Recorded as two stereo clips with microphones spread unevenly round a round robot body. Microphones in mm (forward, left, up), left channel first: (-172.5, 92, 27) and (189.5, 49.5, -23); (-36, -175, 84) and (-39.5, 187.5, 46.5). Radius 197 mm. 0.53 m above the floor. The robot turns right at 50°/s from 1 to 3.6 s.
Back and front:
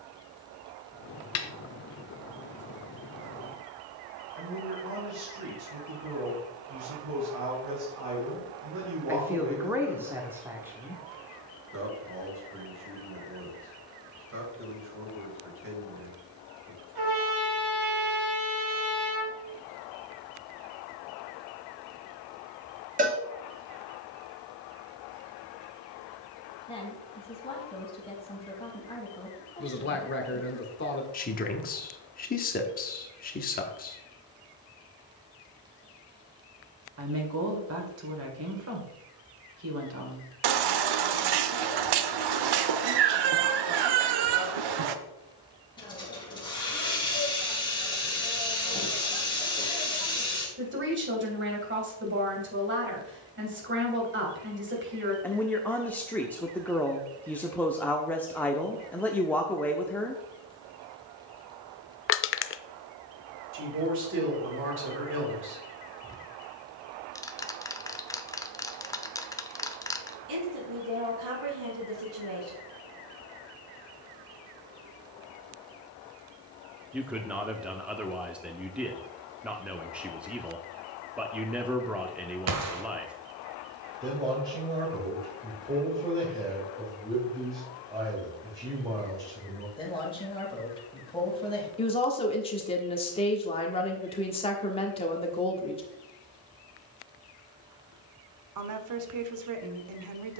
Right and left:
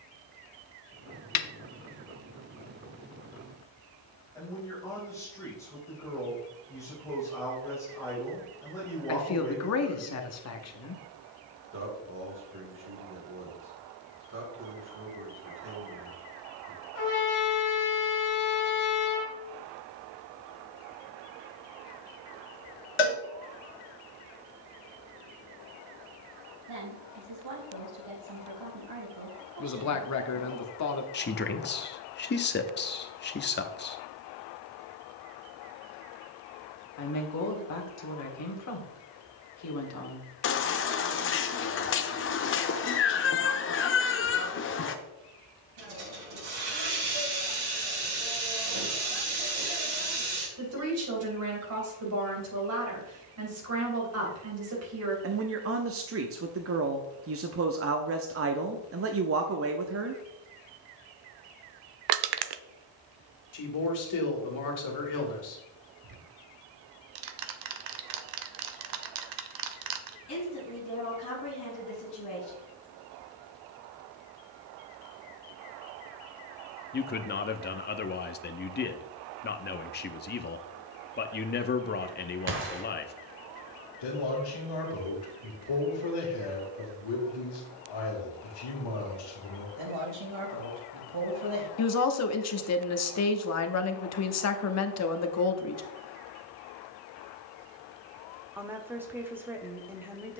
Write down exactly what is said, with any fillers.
I feel the greatest satisfaction was a black record and the thought of She drinks, she sips, she sups. I may go back to where I came from, he went on. The three children ran across the barn to a ladder and scrambled up and disappeared. And when you're on the streets with the girl, do you suppose I'll rest idle and let you walk away with her? She bore still the marks of her illness. Instantly, Daryl comprehended the situation. You could not have done otherwise than you did, not knowing she was evil, but you never brought anyone to life. Then launching our boat, we pulled for the head of Whidbey's Island, a few miles to the north. Then launching our boat, we pulled for the head. He was also interested in a stage line running between Sacramento and the gold region. On that first page was written in Henry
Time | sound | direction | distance
1.4 | a snare drum | 130° right | 0.7 m
4.3 | a man speaking | 5° right | 3.5 m
9.1 | a man speaking | 75° right | 1.0 m
11.7 | a man speaking | 40° left | 3.5 m
16.9 | a trumpet | 40° right | 3.5 m
23.0 | a cowbell | 80° right | 1.9 m
26.7 | a woman speaking | 95° left | 3.5 m
29.6 | a man speaking | 125° right | 1.2 m
31.1 | a man speaking | 130° right | 0.9 m
37.0 | a woman speaking | 45° right | 2 m
40.4 | a baby crying | 30° right | 0.6 m
45.8 | a hiss | 95° left | 3.5 m
50.6 | a woman speaking | 45° left | 3.5 m
55.2 | a man speaking | 80° left | 0.8 m
62.1 | crushing | 115° left | 0.6 m
63.5 | a man speaking | 60° right | 2.5 m
66.0 | ticking | 90° left | 0.9 m
70.3 | a woman speaking | 15° right | 4.5 m
76.9 | a man speaking | 70° right | 0.7 m
82.5 | a gunshot | 35° left | 1.6 m
84.0 | a man speaking | 80° right | 2 m
89.8 | a man speaking | 95° left | 3.5 m
91.8 | a woman speaking | 110° right | 1.1 m
98.5 | a woman speaking | 10° left | 1.2 m